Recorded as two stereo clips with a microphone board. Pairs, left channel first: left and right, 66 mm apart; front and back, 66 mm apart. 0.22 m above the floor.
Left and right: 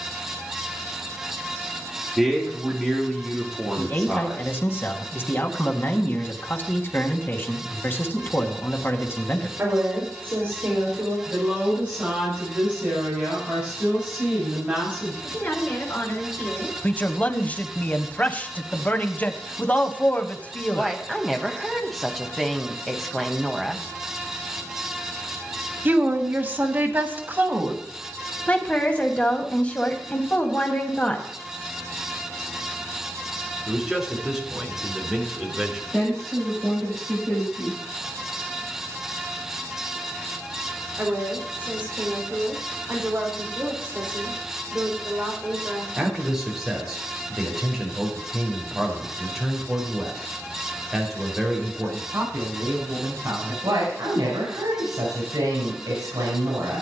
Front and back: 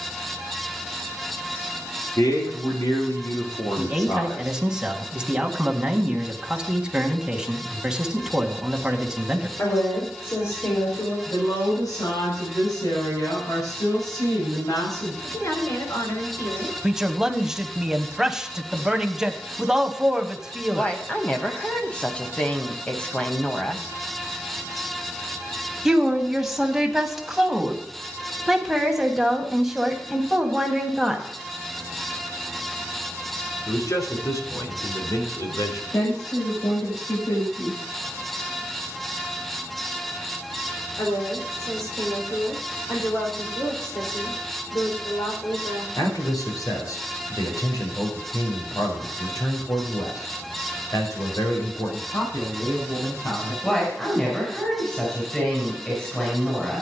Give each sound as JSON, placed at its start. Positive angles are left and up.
{"t": 2.2, "sound": "a man speaking", "azimuth_deg": 0, "distance_m": 4.5}
{"t": 3.8, "sound": "a man speaking", "azimuth_deg": 110, "distance_m": 1.8}
{"t": 9.6, "sound": "a woman speaking", "azimuth_deg": -40, "distance_m": 4.0}
{"t": 11.3, "sound": "a woman speaking", "azimuth_deg": -20, "distance_m": 7.0}
{"t": 15.2, "sound": "a woman speaking", "azimuth_deg": 35, "distance_m": 4.0}
{"t": 16.8, "sound": "a man speaking", "azimuth_deg": 110, "distance_m": 1.0}
{"t": 20.8, "sound": "a woman speaking", "azimuth_deg": 10, "distance_m": 1.3}
{"t": 25.9, "sound": "a woman speaking", "azimuth_deg": -100, "distance_m": 1.6}
{"t": 28.5, "sound": "a woman speaking", "azimuth_deg": 100, "distance_m": 1.5}
{"t": 33.7, "sound": "a man speaking", "azimuth_deg": -5, "distance_m": 3.5}
{"t": 35.9, "sound": "a woman speaking", "azimuth_deg": -5, "distance_m": 8.0}
{"t": 41.0, "sound": "a woman speaking", "azimuth_deg": -25, "distance_m": 5.5}
{"t": 46.0, "sound": "a man speaking", "azimuth_deg": -5, "distance_m": 4.5}
{"t": 52.1, "sound": "a man speaking", "azimuth_deg": -35, "distance_m": 6.5}
{"t": 53.6, "sound": "a woman speaking", "azimuth_deg": -75, "distance_m": 7.0}